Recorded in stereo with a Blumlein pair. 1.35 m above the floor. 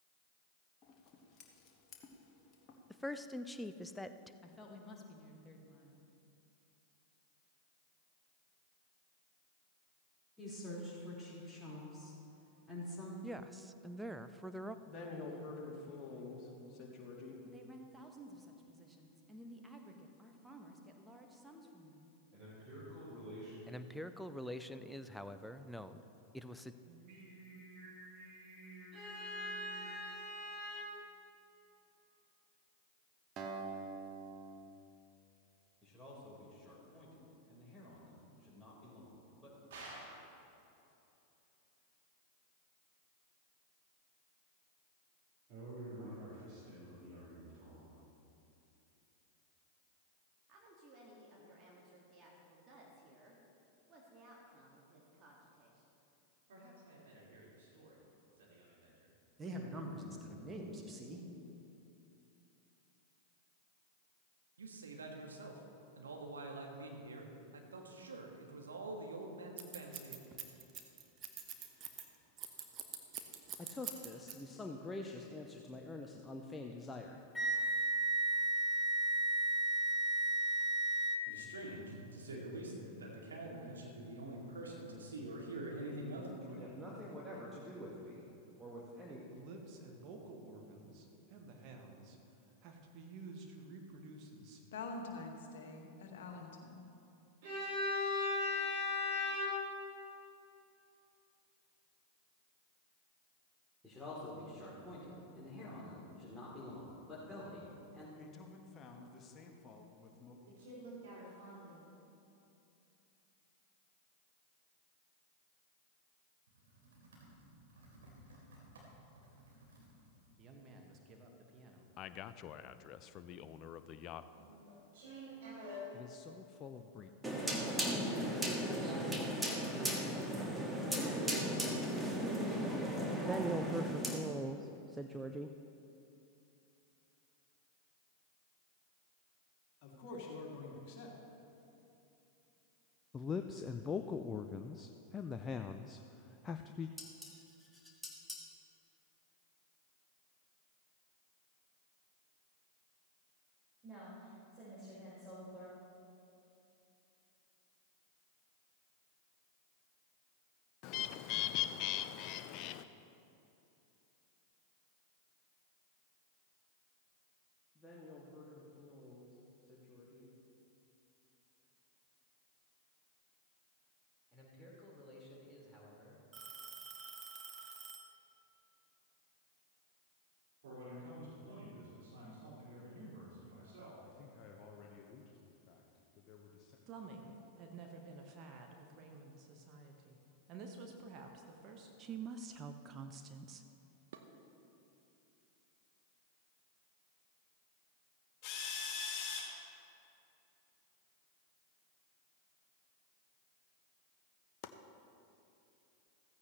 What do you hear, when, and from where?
0.8 s scissors: 35° left, 1.8 m
2.9 s a woman speaking: 5° left, 0.5 m
4.4 s a woman speaking: 15° left, 2 m
10.4 s a woman speaking: 5° right, 5 m
13.2 s a woman speaking: 5° right, 0.6 m
14.8 s a woman speaking: 25° left, 3 m
17.4 s a woman speaking: 10° right, 1.7 m
22.3 s a man speaking: 35° right, 5 m
23.7 s a man speaking: straight ahead, 0.6 m
26.8 s singing: 35° right, 4.5 m
28.9 s a violin: 15° left, 3 m
33.4 s a guitar: 30° right, 1.3 m
35.8 s a man speaking: straight ahead, 4.5 m
39.7 s a gunshot: 55° right, 3 m
45.5 s a man speaking: 40° right, 5 m
50.5 s a woman speaking: 30° right, 2 m
56.5 s a man speaking: 60° right, 5 m
59.4 s a man speaking: 20° right, 2.0 m
64.6 s a man speaking: 70° right, 1.8 m
69.6 s scissors: 30° right, 1.2 m
73.6 s a man speaking: 10° left, 0.8 m
77.3 s a flute: 5° left, 1.1 m
81.3 s a man speaking: 70° right, 2.5 m
86.4 s a man speaking: 15° right, 1.8 m
89.3 s a man speaking: 40° right, 2.0 m
94.7 s a woman speaking: 60° left, 1.9 m
97.4 s a violin: 50° right, 5.5 m
103.8 s a man speaking: straight ahead, 3.5 m
108.2 s a man speaking: 25° left, 1.6 m
110.5 s a woman speaking: 55° right, 3 m
116.5 s typing on a keyboard: 65° right, 3.5 m
120.4 s a man speaking: 25° right, 1.7 m
122.0 s a man speaking: 35° left, 0.6 m
124.3 s chewing: 55° right, 4 m
125.9 s a man speaking: 25° left, 0.6 m
127.2 s knocking: 10° right, 1.8 m
133.2 s a woman speaking: 10° right, 0.5 m
139.8 s a man speaking: 45° left, 3 m
143.1 s a man speaking: 20° left, 0.5 m
147.0 s dishes clattering: straight ahead, 1.7 m
153.8 s a woman speaking: 25° right, 5 m
160.8 s a bird: 40° left, 0.5 m
167.8 s a woman speaking: 15° left, 2.5 m
174.3 s a man speaking: 5° right, 5 m
176.3 s a phone ringing: 25° right, 1.0 m
180.6 s a man speaking: 60° right, 5 m
184.0 s a man speaking: 35° left, 1.2 m
186.9 s a woman speaking: 35° right, 1.4 m
192.0 s a woman speaking: 30° right, 0.7 m
194.1 s dishes clattering: 60° right, 0.9 m
198.4 s a drill: 40° left, 4 m
204.6 s chopping: 45° left, 0.9 m